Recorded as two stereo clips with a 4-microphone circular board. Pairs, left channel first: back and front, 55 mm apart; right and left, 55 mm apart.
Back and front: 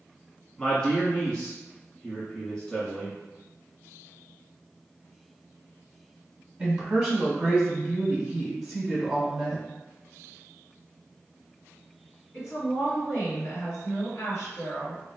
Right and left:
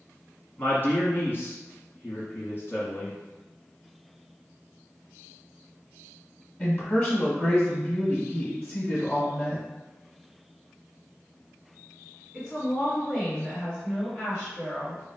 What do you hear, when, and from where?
0.6 s a man speaking: 120° right, 1.5 m
6.6 s a woman speaking: 60° right, 1.1 m
12.3 s a woman speaking: 170° right, 1.7 m